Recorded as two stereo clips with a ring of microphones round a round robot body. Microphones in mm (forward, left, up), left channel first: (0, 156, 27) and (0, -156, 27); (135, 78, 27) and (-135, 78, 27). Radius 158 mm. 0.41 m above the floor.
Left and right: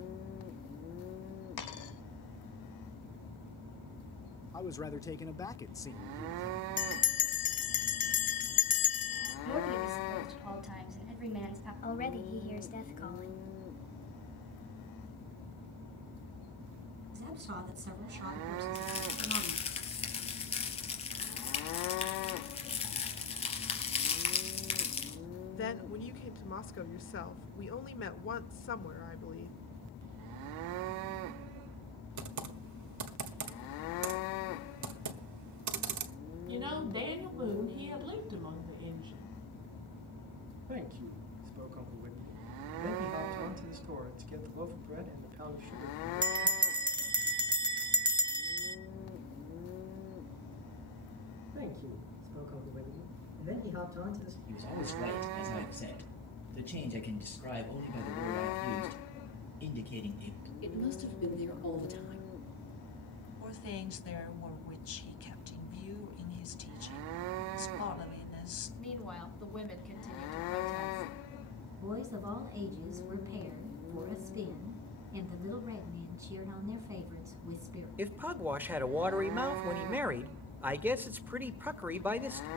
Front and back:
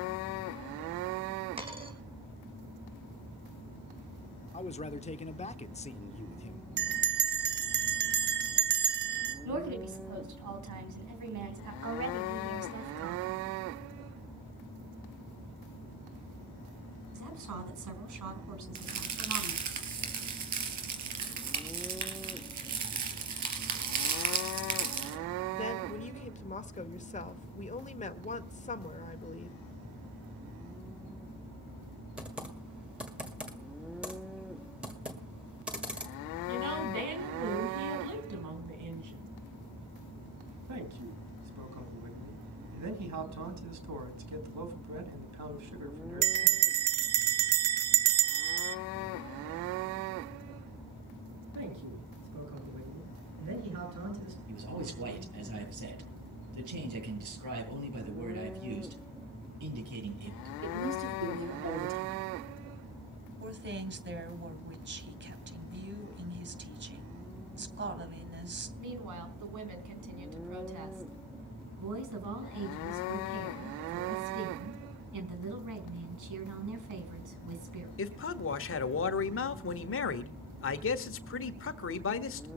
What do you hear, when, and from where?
1.6 s a dropped coin: 110° left, 4 m
4.5 s a man speaking: 25° left, 0.9 m
6.8 s a bell: 145° left, 1.7 m
9.4 s a woman speaking: straight behind, 3.5 m
11.8 s a woman speaking: 155° left, 2.0 m
17.1 s a woman speaking: 150° right, 4 m
18.8 s a crack: 160° left, 3.5 m
25.5 s a woman speaking: 55° left, 1.3 m
32.2 s typing on a keyboard: 95° right, 1.6 m
36.5 s a woman speaking: 165° right, 4 m
40.7 s a man speaking: 155° right, 3 m
46.2 s a bell: 165° right, 1.1 m
51.5 s a man speaking: 170° right, 7.5 m
54.5 s a man speaking: 175° left, 10 m
60.6 s a woman speaking: 140° left, 7 m
63.4 s a woman speaking: 135° left, 2.5 m
68.8 s a woman speaking: straight behind, 3.5 m
71.8 s a woman speaking: 170° right, 5 m
78.0 s a man speaking: 10° right, 1.3 m